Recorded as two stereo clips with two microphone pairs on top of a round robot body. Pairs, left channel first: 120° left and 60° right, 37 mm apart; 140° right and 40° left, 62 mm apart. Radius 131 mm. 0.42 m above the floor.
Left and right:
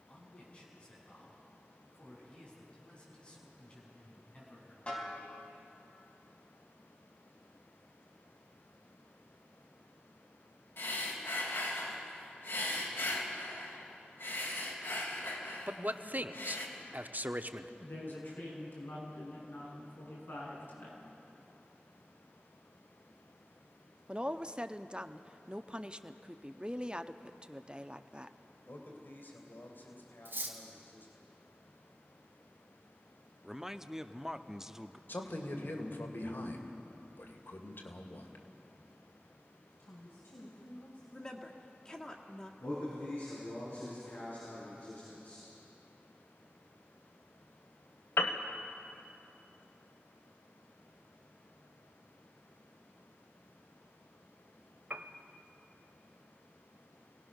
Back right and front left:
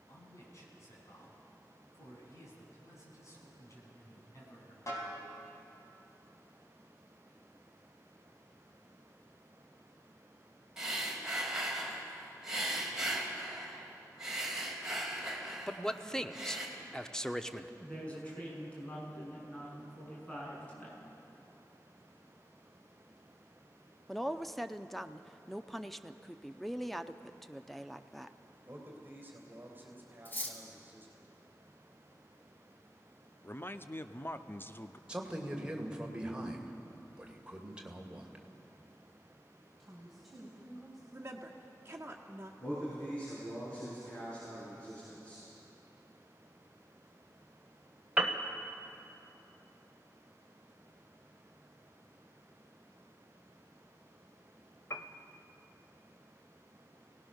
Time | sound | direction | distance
0.1 | a man speaking | straight behind | 6 m
4.9 | a snare drum | straight behind | 5 m
10.8 | breathing | 120° left | 3 m
15.7 | a man speaking | 60° right | 1.1 m
17.8 | a woman speaking | 150° left | 5.5 m
24.1 | a woman speaking | 50° right | 0.8 m
28.6 | a man speaking | 95° left | 3 m
30.2 | cutlery clinking | 80° right | 2.5 m
33.4 | a man speaking | 125° right | 1.0 m
35.1 | a man speaking | 110° left | 2.5 m
39.7 | a woman speaking | 125° left | 3.5 m
41.1 | a woman speaking | 70° left | 1.7 m
42.6 | a man speaking | 150° left | 6.5 m
48.2 | a piano | 110° left | 1.3 m
54.9 | a piano | 100° right | 0.8 m